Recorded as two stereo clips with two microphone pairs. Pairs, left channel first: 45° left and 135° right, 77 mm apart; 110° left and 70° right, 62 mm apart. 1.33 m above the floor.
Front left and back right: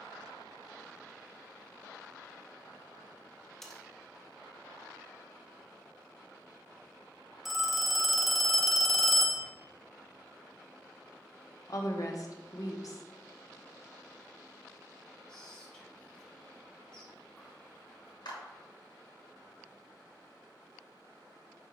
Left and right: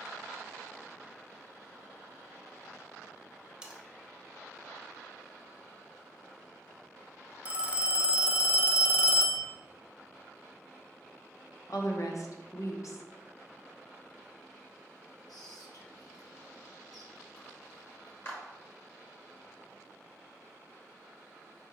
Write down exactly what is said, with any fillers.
All the rest weeps.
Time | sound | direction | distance
3.6 | cutlery clinking | 25° right | 0.7 m
7.5 | a phone ringing | 40° right | 0.5 m
11.7 | a woman speaking | 80° left | 0.8 m
15.3 | whispering | 120° left | 1.2 m
18.2 | a clap | 60° left | 1.1 m